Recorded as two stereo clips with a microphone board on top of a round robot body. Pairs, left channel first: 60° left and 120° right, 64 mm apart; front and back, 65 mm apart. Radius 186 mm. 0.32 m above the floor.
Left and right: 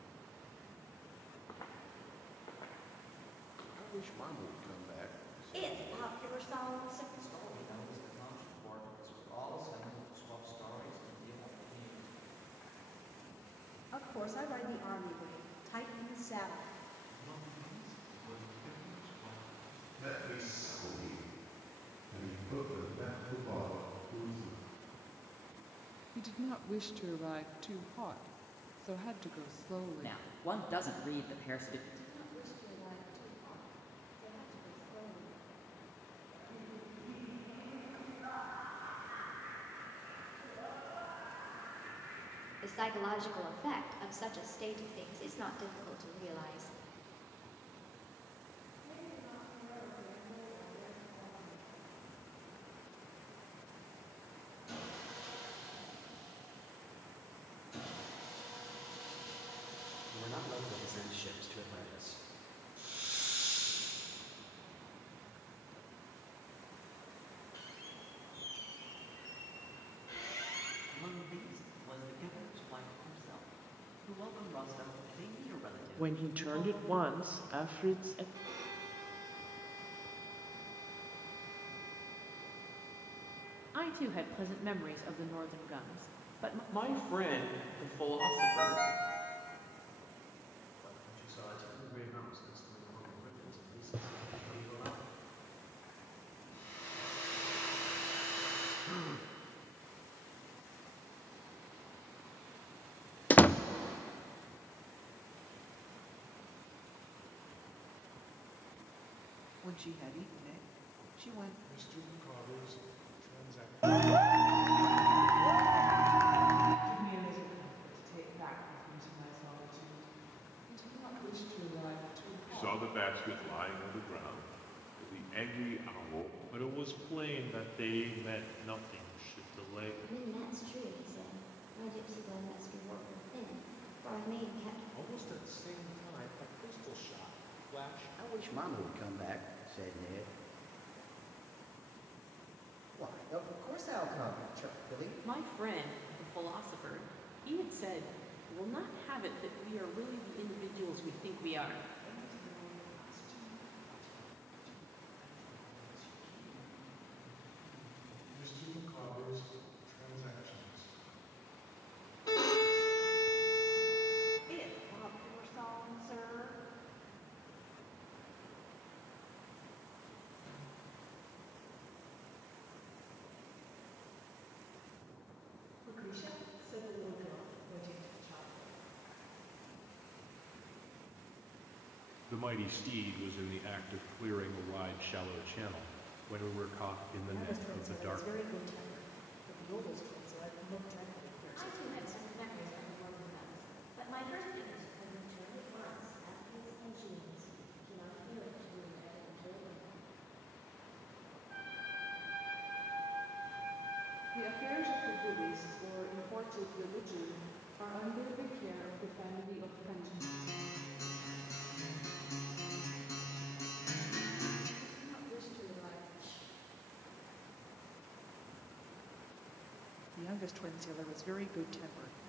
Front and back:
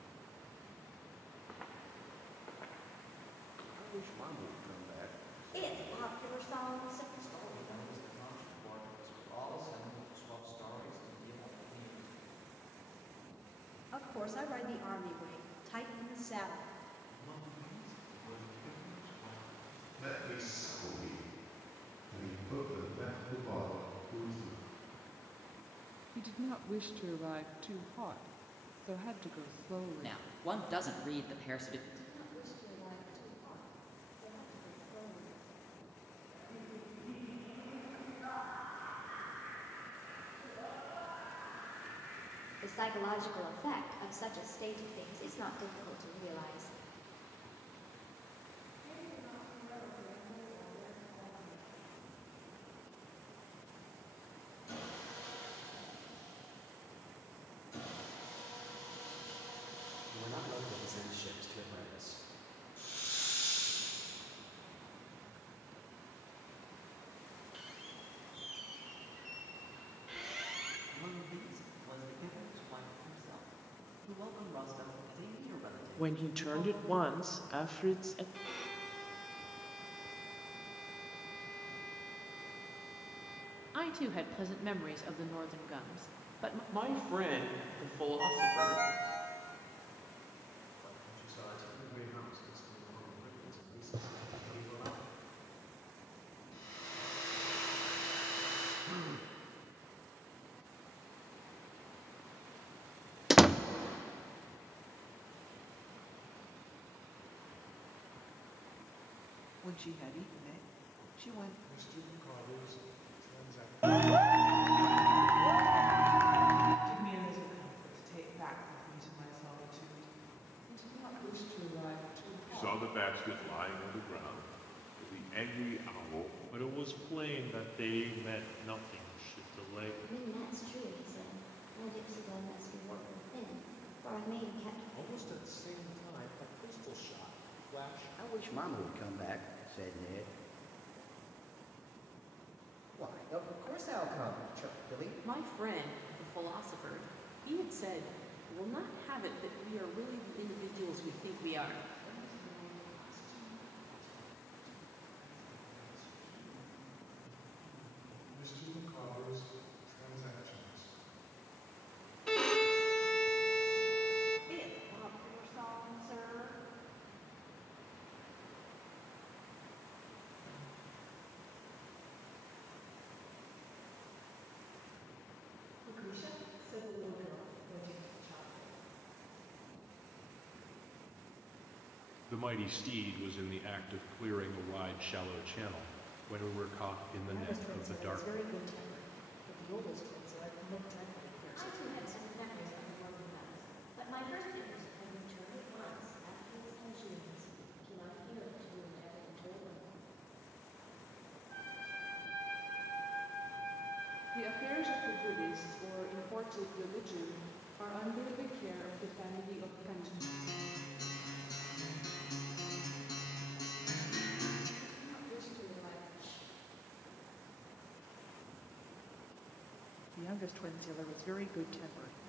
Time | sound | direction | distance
1.5 | footsteps | 90° left | 1.3 m
3.8 | a man speaking | 145° left | 1.4 m
5.5 | a woman speaking | 35° right | 2 m
7.1 | a man speaking | 25° left | 3.5 m
13.9 | a woman speaking | 80° left | 1.7 m
17.1 | a man speaking | 40° right | 5 m
20.0 | a man speaking | 80° right | 4 m
26.1 | a woman speaking | 165° left | 0.8 m
30.0 | a man speaking | 80° left | 1.1 m
31.9 | a woman speaking | 30° left | 2 m
36.3 | laughter | 75° right | 5.5 m
42.6 | a woman speaking | 25° right | 1.7 m
48.8 | a woman speaking | 85° right | 5.5 m
54.7 | sawing | 30° right | 5 m
60.1 | a man speaking | 175° left | 3 m
62.8 | a hiss | 55° right | 2.5 m
67.5 | a squeak | 95° left | 1.6 m
70.9 | a man speaking | 175° left | 2.5 m
76.0 | a woman speaking | 80° right | 1.0 m
78.3 | a violin | 90° right | 0.8 m
83.7 | a woman speaking | 115° right | 1.1 m
86.7 | a man speaking | 115° left | 1.6 m
88.2 | a ringtone | 130° left | 1.0 m
90.8 | a man speaking | straight ahead | 3.5 m
93.9 | a drawer | 175° left | 1.0 m
96.5 | a hair dryer | 5° left | 3 m
98.8 | a gasp | 145° left | 0.6 m
103.3 | a door slam | 100° left | 0.5 m
109.6 | a woman speaking | 55° right | 1.1 m
111.7 | a man speaking | 20° right | 2.5 m
113.8 | a clap | 140° right | 0.8 m
116.9 | a woman speaking | 95° right | 3 m
120.7 | a woman speaking | 40° left | 2.5 m
122.5 | a man speaking | 20° left | 1.5 m
126.5 | a man speaking | 30° left | 1.4 m
130.0 | a woman speaking | 55° right | 2.5 m
134.9 | a man speaking | straight ahead | 2.5 m
138.2 | a man speaking | 55° right | 1.4 m
143.0 | a man speaking | 140° right | 2 m
145.2 | a man speaking | 165° right | 1.6 m
152.0 | a woman speaking | straight behind | 3 m
158.3 | a man speaking | 20° left | 5.5 m
162.3 | a violin | 75° left | 0.6 m
164.5 | a woman speaking | 135° left | 1.5 m
170.5 | a snare drum | 40° right | 3.5 m
175.8 | a woman speaking | 125° right | 4.5 m
182.3 | a man speaking | 125° right | 1.3 m
187.2 | a woman speaking | 25° left | 2.5 m
191.6 | a woman speaking | 15° left | 5 m
195.0 | a woman speaking | 75° right | 5.5 m
201.5 | a trumpet | 40° right | 5.5 m
204.3 | a woman speaking | 100° right | 1.6 m
210.2 | a guitar | 15° left | 1.0 m
214.8 | a woman speaking | 10° right | 2.5 m
216.2 | whispering | 60° right | 5 m
220.2 | a woman speaking | 25° right | 1.0 m